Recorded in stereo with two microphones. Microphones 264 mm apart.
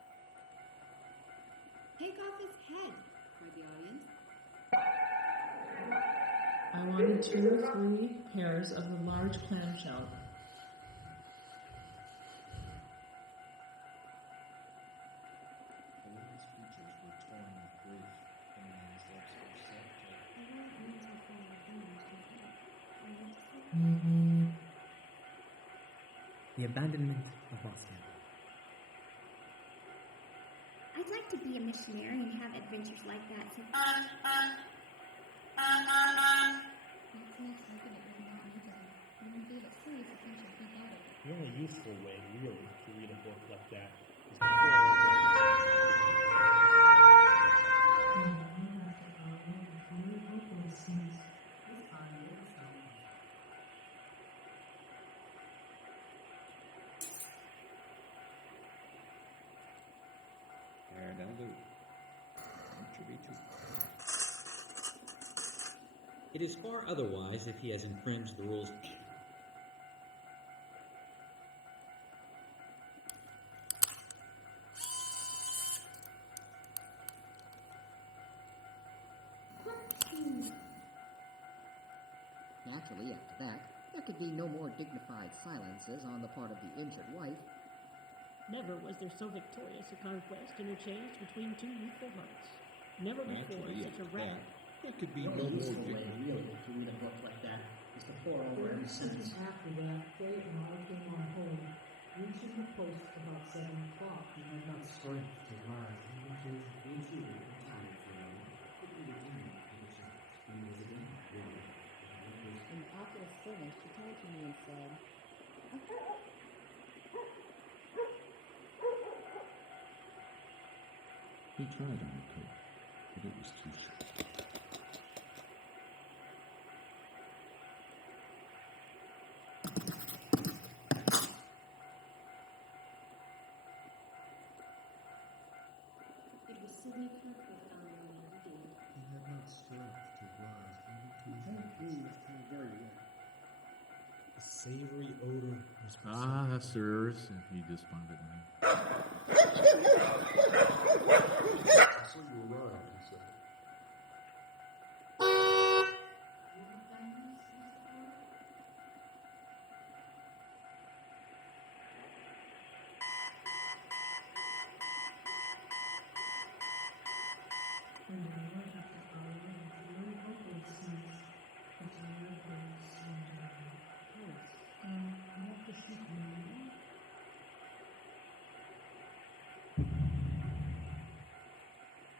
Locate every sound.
2.0 s a woman speaking: 60° right (ahead or behind), 2.5 m
4.7 s a fire alarm: 45° right (ahead or behind), 4 m
6.7 s a woman speaking: 55° right (ahead or behind), 4.5 m
9.1 s breathing: 70° right (ahead or behind), 3.5 m
16.0 s a man speaking: 50° left (ahead or behind), 5 m
20.4 s a woman speaking: 65° left (ahead or behind), 5 m
23.7 s a phone buzzing: 20° left (ahead or behind), 3.5 m
26.6 s a man speaking: 10° left (ahead or behind), 2 m
30.9 s a woman speaking: 55° left (ahead or behind), 2.5 m
33.7 s a car horn: 85° left, 6 m
37.1 s a woman speaking: 65° left (ahead or behind), 3.5 m
41.2 s a man speaking: 35° left (ahead or behind), 3 m
44.4 s a siren: 5° left (ahead or behind), 3.5 m; by 48.3 s 45° left (ahead or behind), 6 m
48.1 s a woman speaking: 65° left (ahead or behind), 6.5 m
51.7 s a man speaking: 80° left, 7 m
57.0 s cutlery clinking: 45° left (ahead or behind), 1.8 m
60.9 s a man speaking: 45° right (ahead or behind), 2 m
62.4 s a sliding door: 65° right (ahead or behind), 1.7 m
64.0 s cutlery clinking: 10° left (ahead or behind), 0.6 m
66.3 s a man speaking: 25° left (ahead or behind), 1.9 m
68.8 s whispering: 25° left (ahead or behind), 3 m
73.1 s a camera shutter: 60° right (ahead or behind), 1.4 m
79.5 s a child speaking: 65° left (ahead or behind), 3.5 m
82.7 s a man speaking: 15° right (ahead or behind), 1.2 m
88.5 s a man speaking: 20° left (ahead or behind), 1.7 m
93.3 s a man speaking: 25° right (ahead or behind), 2 m
95.2 s a man speaking: 60° right (ahead or behind), 5.5 m
98.6 s a woman speaking: 75° right (ahead or behind), 3.5 m
104.3 s a man speaking: 15° left (ahead or behind), 9.5 m
106.8 s a man speaking: 80° left, 7 m
112.7 s a woman speaking: 15° left (ahead or behind), 2 m
115.9 s a dog barking: 30° left (ahead or behind), 3 m
121.6 s a man speaking: 25° right (ahead or behind), 1.5 m
124.0 s a bird: 45° right (ahead or behind), 1.0 m
129.6 s writing: 55° left (ahead or behind), 1.6 m
136.5 s a woman speaking: 65° right (ahead or behind), 4 m
138.9 s a man speaking: 70° right (ahead or behind), 4 m
141.3 s a man speaking: 50° right (ahead or behind), 2.5 m
144.4 s a man speaking: 55° left (ahead or behind), 2 m
146.0 s a man speaking: centre (ahead or behind), 1.1 m
148.6 s a dog barking: 45° right (ahead or behind), 0.9 m
152.0 s a man speaking: 70° left (ahead or behind), 5 m
155.2 s a car horn: 15° right (ahead or behind), 2.5 m
156.5 s a woman speaking: 80° left, 9.5 m
163.0 s an alarm clock: 10° left (ahead or behind), 0.7 m
168.1 s a woman speaking: 50° right (ahead or behind), 10 m
174.1 s a woman speaking: 30° left (ahead or behind), 3 m
179.8 s a thud: 50° left (ahead or behind), 1.7 m